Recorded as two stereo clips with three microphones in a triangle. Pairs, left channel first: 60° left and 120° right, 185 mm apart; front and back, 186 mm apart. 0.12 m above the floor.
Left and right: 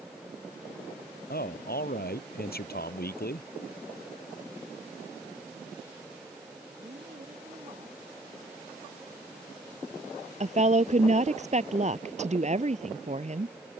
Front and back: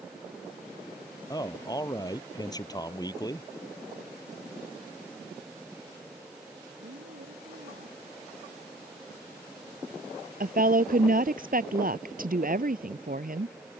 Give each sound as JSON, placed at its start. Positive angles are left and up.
{"t": 1.3, "sound": "a man speaking", "azimuth_deg": 65}
{"t": 6.8, "sound": "a woman speaking", "azimuth_deg": -175}
{"t": 10.4, "sound": "a woman speaking", "azimuth_deg": -160}